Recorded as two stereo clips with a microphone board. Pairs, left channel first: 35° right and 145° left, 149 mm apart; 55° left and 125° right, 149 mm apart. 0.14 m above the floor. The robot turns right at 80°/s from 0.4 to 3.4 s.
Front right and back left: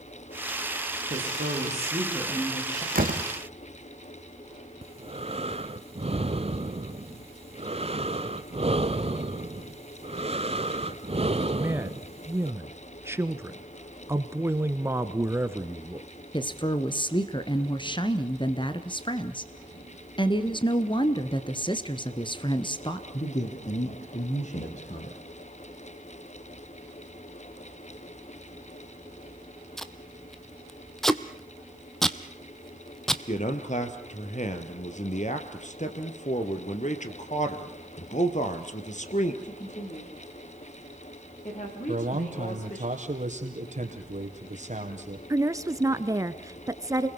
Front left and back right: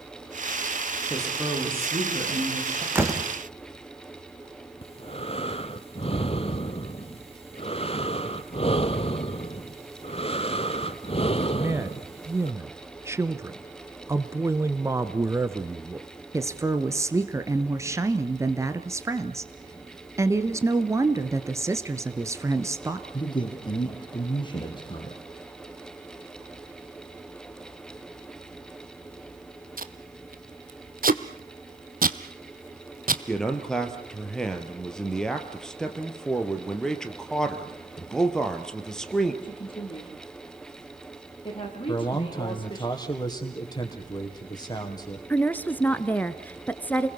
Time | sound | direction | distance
1.1 | a woman speaking | 135° left | 9 m
3.0 | a door slam | 160° left | 3 m
4.8 | breathing | 100° left | 0.8 m
11.5 | a man speaking | 165° right | 1.1 m
16.3 | a woman speaking | 65° right | 1.5 m
23.1 | a man speaking | straight ahead | 4 m
29.8 | tape being pulled | 120° right | 1.1 m
33.3 | a man speaking | 30° right | 2.5 m
39.4 | a woman speaking | straight ahead | 8 m
41.9 | a man speaking | 115° left | 3.5 m
45.3 | a woman speaking | 120° left | 1.1 m